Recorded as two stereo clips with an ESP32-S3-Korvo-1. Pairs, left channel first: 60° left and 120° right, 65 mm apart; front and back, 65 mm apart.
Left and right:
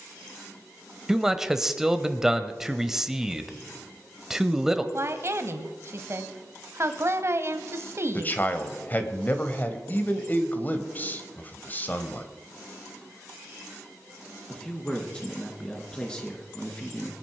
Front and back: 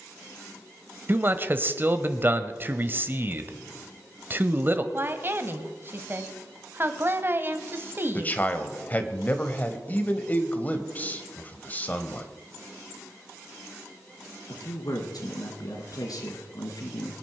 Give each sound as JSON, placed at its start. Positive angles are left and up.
{"t": 1.1, "sound": "a man speaking", "azimuth_deg": 160, "distance_m": 1.0}
{"t": 4.9, "sound": "a woman speaking", "azimuth_deg": -140, "distance_m": 1.2}
{"t": 8.2, "sound": "a man speaking", "azimuth_deg": 35, "distance_m": 1.4}
{"t": 14.5, "sound": "a man speaking", "azimuth_deg": -15, "distance_m": 3.5}